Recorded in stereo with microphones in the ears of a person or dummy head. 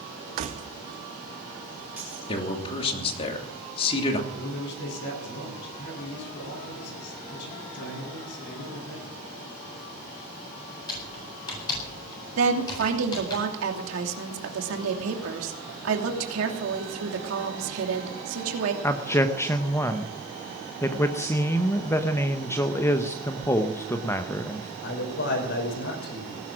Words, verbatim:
There were persons there, seated on. Then, finding the want advertisements of the Sunday papers, I looked carefully through the columns hidden, situated. Objection one. It would seem that an angel is composed of matter. I reply that I was not to you.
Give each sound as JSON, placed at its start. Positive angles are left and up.
{"t": 0.4, "sound": "keys jangling", "side_deg": -50, "distance_m": 0.8}
{"t": 2.3, "sound": "a man speaking", "side_deg": 35, "distance_m": 3.0}
{"t": 4.3, "sound": "a man speaking", "side_deg": 65, "distance_m": 9.0}
{"t": 10.9, "sound": "typing on a keyboard", "side_deg": 25, "distance_m": 8.0}
{"t": 12.4, "sound": "a woman speaking", "side_deg": -75, "distance_m": 3.0}
{"t": 18.8, "sound": "a man speaking", "side_deg": 10, "distance_m": 0.8}
{"t": 24.8, "sound": "a man speaking", "side_deg": 60, "distance_m": 5.5}